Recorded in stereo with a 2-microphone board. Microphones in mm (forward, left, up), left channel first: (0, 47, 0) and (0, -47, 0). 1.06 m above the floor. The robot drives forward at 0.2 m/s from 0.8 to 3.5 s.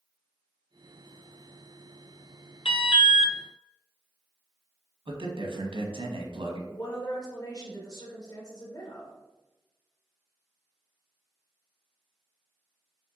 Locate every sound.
2.6 s an alarm: 65° left (ahead or behind), 0.7 m; by 3.3 s 70° left (ahead or behind), 0.6 m
5.1 s a man speaking: 70° right (ahead or behind), 1.2 m
6.7 s a woman speaking: 45° left (ahead or behind), 1.0 m